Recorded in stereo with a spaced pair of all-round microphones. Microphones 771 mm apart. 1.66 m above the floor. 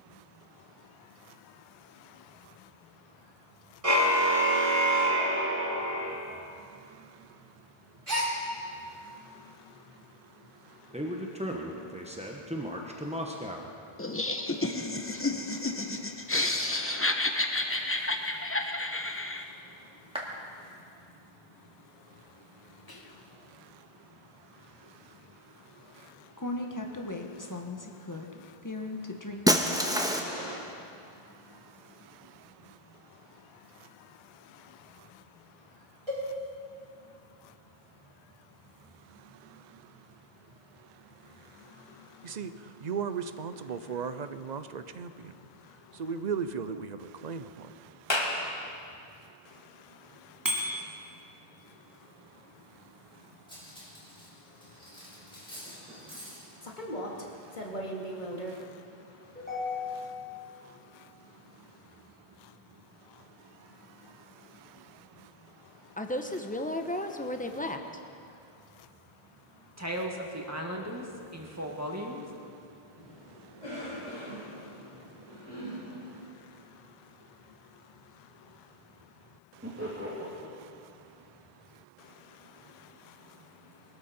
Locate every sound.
3.8 s a car horn: 45° right (ahead or behind), 2.5 m; by 5.8 s 35° right (ahead or behind), 3 m
8.1 s a gasp: 70° right (ahead or behind), 3.5 m
10.9 s a man speaking: 10° right (ahead or behind), 1.1 m
14.0 s laughter: 15° left (ahead or behind), 0.9 m
20.1 s a clap: 5° right (ahead or behind), 1.9 m
22.9 s whispering: 30° left (ahead or behind), 1.6 m
26.4 s a woman speaking: 25° left (ahead or behind), 1.3 m
29.5 s breaking glass: 5° right (ahead or behind), 0.9 m
36.1 s a cowbell: 45° right (ahead or behind), 5.5 m
42.2 s a man speaking: 65° right (ahead or behind), 0.8 m
48.1 s a clap: 35° left (ahead or behind), 1.8 m
50.5 s a bicycle bell: 25° right (ahead or behind), 2.5 m
53.5 s cutlery clinking: 5° left (ahead or behind), 5 m
56.6 s a woman speaking: 80° left, 2.5 m
59.4 s a ringtone: 10° left (ahead or behind), 7.5 m
66.0 s a woman speaking: 10° left (ahead or behind), 0.9 m
69.8 s a woman speaking: 20° right (ahead or behind), 1.9 m
73.0 s a cough: 60° left (ahead or behind), 7 m
79.6 s laughter: 15° right (ahead or behind), 2.5 m